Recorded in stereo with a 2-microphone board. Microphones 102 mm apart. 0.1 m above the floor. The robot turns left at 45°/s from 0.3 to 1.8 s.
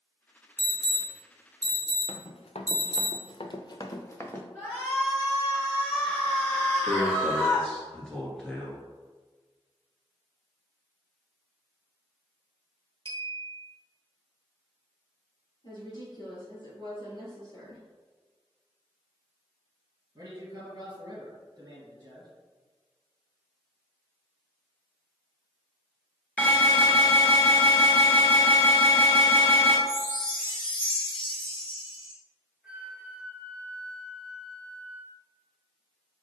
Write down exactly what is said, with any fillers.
Three birds and told tale. As ridiculous as it was unnecessary. Where did you come across the river? Demanded the judge.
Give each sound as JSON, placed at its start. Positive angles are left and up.
{"t": 0.6, "sound": "an alarm", "side_deg": 25, "distance_m": 1.7}
{"t": 2.1, "sound": "running footsteps", "side_deg": 60, "distance_m": 0.7}
{"t": 4.5, "sound": "a shout", "side_deg": 25, "distance_m": 1.5}
{"t": 6.9, "sound": "a man speaking", "side_deg": 5, "distance_m": 1.6}
{"t": 13.1, "sound": "a clink", "side_deg": -55, "distance_m": 1.2}
{"t": 15.6, "sound": "a woman speaking", "side_deg": 50, "distance_m": 1.6}
{"t": 20.1, "sound": "a man speaking", "side_deg": -35, "distance_m": 1.6}
{"t": 26.4, "sound": "an alarm", "side_deg": 15, "distance_m": 1.2}
{"t": 29.9, "sound": "a chime", "side_deg": 55, "distance_m": 0.7}
{"t": 32.6, "sound": "a flute", "side_deg": -5, "distance_m": 0.9}